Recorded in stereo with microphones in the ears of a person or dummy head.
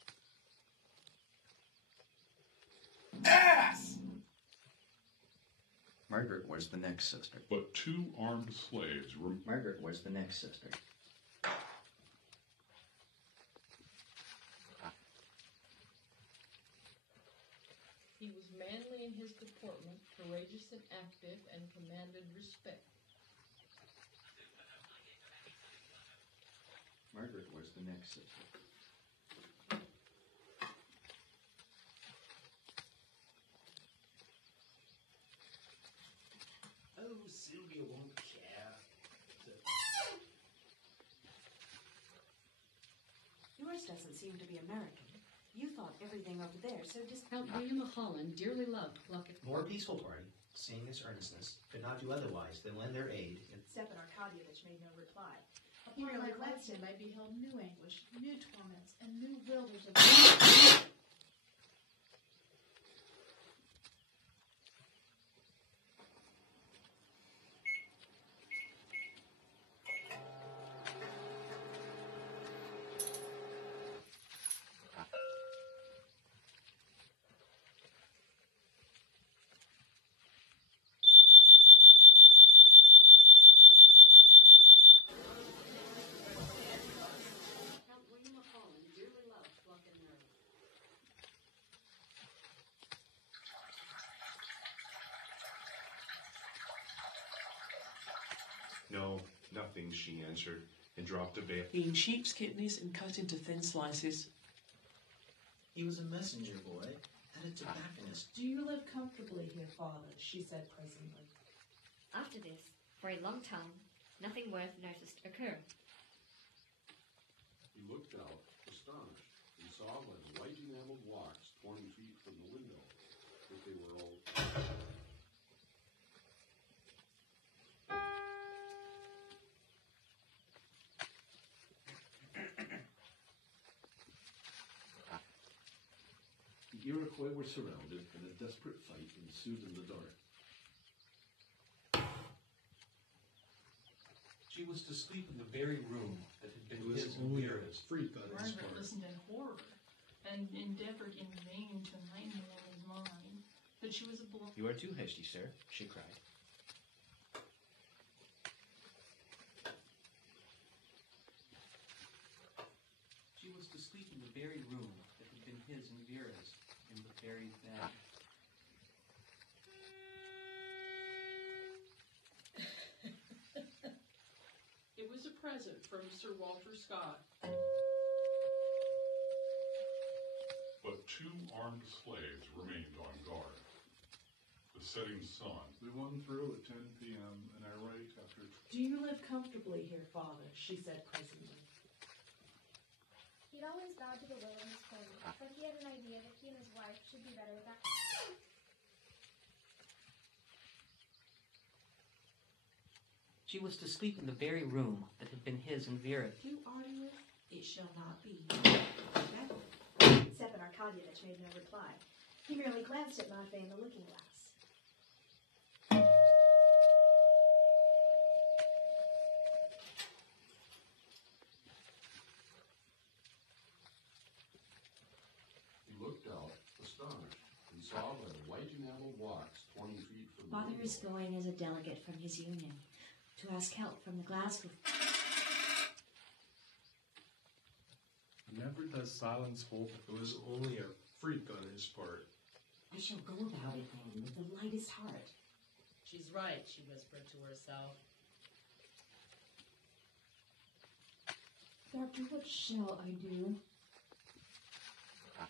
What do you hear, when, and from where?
3.1 s a shout: 40° left (ahead or behind), 0.7 m
6.1 s a man speaking: 65° left (ahead or behind), 0.6 m
7.5 s a man speaking: 30° left (ahead or behind), 0.5 m
9.4 s a man speaking: 20° right (ahead or behind), 0.9 m
11.4 s a gunshot: 55° right (ahead or behind), 0.7 m
18.2 s a woman speaking: 15° left (ahead or behind), 0.6 m
24.2 s whispering: 50° right (ahead or behind), 1.9 m
27.1 s a man speaking: 10° left (ahead or behind), 1.4 m
28.5 s a drawer: 55° left (ahead or behind), 0.7 m
30.6 s chopping: 25° left (ahead or behind), 1.0 m
37.0 s a man speaking: 40° right (ahead or behind), 1.1 m
39.7 s a cupboard door: 30° right (ahead or behind), 1.8 m
43.6 s a woman speaking: centre (ahead or behind), 1.2 m
47.3 s a woman speaking: 50° left (ahead or behind), 0.7 m
49.4 s a man speaking: 40° right (ahead or behind), 1.8 m
53.7 s a woman speaking: 25° right (ahead or behind), 1.2 m
55.9 s a woman speaking: 50° left (ahead or behind), 0.8 m
60.0 s a drill: 20° left (ahead or behind), 1.2 m
66.0 s a microwave: 10° left (ahead or behind), 1.0 m
73.0 s keys jangling: 65° right (ahead or behind), 0.8 m
75.1 s a bell: 10° right (ahead or behind), 1.1 m
81.0 s an alarm: 30° right (ahead or behind), 0.8 m
85.1 s frying: 20° left (ahead or behind), 0.7 m
87.9 s a woman speaking: 40° right (ahead or behind), 2.5 m
93.3 s a running tap: 10° right (ahead or behind), 2.5 m
98.9 s a man speaking: 10° right (ahead or behind), 0.7 m
101.7 s a woman speaking: 60° left (ahead or behind), 0.6 m
105.8 s a man speaking: 20° right (ahead or behind), 1.1 m
108.3 s a woman speaking: 25° right (ahead or behind), 3 m
112.1 s a woman speaking: 40° right (ahead or behind), 0.5 m
117.7 s a man speaking: 40° right (ahead or behind), 1.6 m
124.3 s a door slam: 15° right (ahead or behind), 1.9 m
127.9 s a piano: 50° right (ahead or behind), 1.1 m
131.9 s throat clearing: 45° left (ahead or behind), 0.6 m
136.7 s a man speaking: 10° left (ahead or behind), 1.5 m
141.9 s a thud: 50° right (ahead or behind), 0.8 m
144.5 s a man speaking: 30° right (ahead or behind), 2 m
146.8 s a man speaking: 45° right (ahead or behind), 0.5 m
148.2 s a woman speaking: 10° right (ahead or behind), 2.5 m
154.6 s a man speaking: 30° left (ahead or behind), 0.5 m
157.3 s chopping: 40° right (ahead or behind), 2.0 m
163.4 s a man speaking: 5° left (ahead or behind), 1.7 m
169.7 s a violin: 25° right (ahead or behind), 2 m
172.5 s a giggle: 20° right (ahead or behind), 0.8 m
175.0 s a woman speaking: 25° right (ahead or behind), 1.9 m
177.4 s a guitar: 10° right (ahead or behind), 0.9 m
180.8 s a man speaking: 15° right (ahead or behind), 2.5 m
185.8 s a man speaking: 55° right (ahead or behind), 1.6 m
188.7 s a woman speaking: centre (ahead or behind), 1.3 m
193.5 s a woman speaking: 10° left (ahead or behind), 1.4 m
197.8 s a cupboard door: 25° left (ahead or behind), 0.8 m
203.5 s a man speaking: 5° right (ahead or behind), 0.6 m
206.4 s a woman speaking: 40° right (ahead or behind), 2.5 m
208.5 s a door slam: 40° left (ahead or behind), 0.6 m
210.3 s a woman speaking: 15° right (ahead or behind), 1.3 m
215.9 s a guitar: 35° left (ahead or behind), 0.6 m
219.8 s keys jangling: 20° right (ahead or behind), 2.5 m
225.9 s a man speaking: 15° right (ahead or behind), 2.5 m
230.5 s a woman speaking: 30° right (ahead or behind), 0.6 m
234.8 s a dropped coin: 25° left (ahead or behind), 0.7 m
238.5 s a man speaking: 65° left (ahead or behind), 0.6 m
240.1 s a man speaking: 5° left (ahead or behind), 1.3 m
242.9 s a woman speaking: 20° right (ahead or behind), 0.9 m
246.1 s a woman speaking: 60° left (ahead or behind), 1.0 m
251.9 s a woman speaking: 35° right (ahead or behind), 0.7 m